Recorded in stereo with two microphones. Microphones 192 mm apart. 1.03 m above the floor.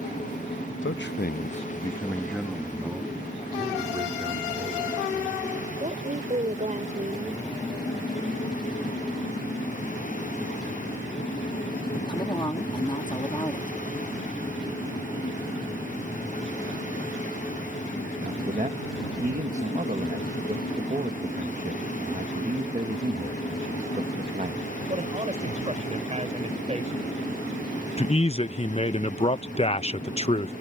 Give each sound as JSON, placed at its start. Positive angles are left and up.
{"t": 0.8, "sound": "a man speaking", "side_deg": 70}
{"t": 5.8, "sound": "a woman speaking", "side_deg": -40}
{"t": 12.1, "sound": "a woman speaking", "side_deg": 20}
{"t": 18.2, "sound": "a man speaking", "side_deg": -40}
{"t": 24.9, "sound": "a man speaking", "side_deg": -30}
{"t": 28.0, "sound": "a man speaking", "side_deg": 30}